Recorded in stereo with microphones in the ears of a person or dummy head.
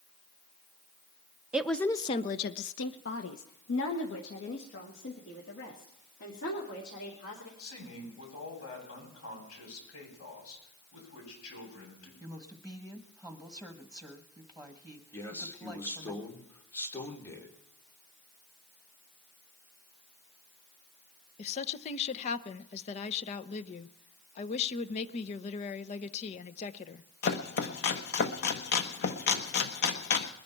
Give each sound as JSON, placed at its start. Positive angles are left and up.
{"t": 1.5, "sound": "a woman speaking", "side_deg": -5, "distance_m": 0.7}
{"t": 7.6, "sound": "a man speaking", "side_deg": 80, "distance_m": 8.5}
{"t": 12.2, "sound": "a woman speaking", "side_deg": 10, "distance_m": 1.2}
{"t": 15.1, "sound": "a man speaking", "side_deg": 10, "distance_m": 3.0}
{"t": 21.4, "sound": "a woman speaking", "side_deg": 40, "distance_m": 0.7}
{"t": 27.2, "sound": "chopping", "side_deg": 60, "distance_m": 1.1}